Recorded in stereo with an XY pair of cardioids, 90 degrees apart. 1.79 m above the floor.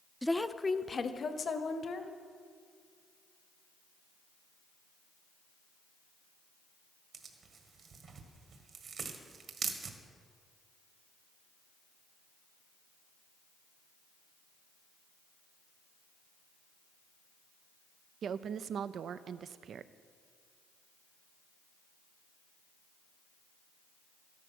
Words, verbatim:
Do they have green petticoats, I wonder? He opened the small door and disappeared.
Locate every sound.
0.2 s a woman speaking: straight ahead, 0.6 m; by 2.1 s 55° left, 1.8 m
7.1 s tearing paper: 60° right, 1.8 m
18.2 s a woman speaking: 65° right, 0.6 m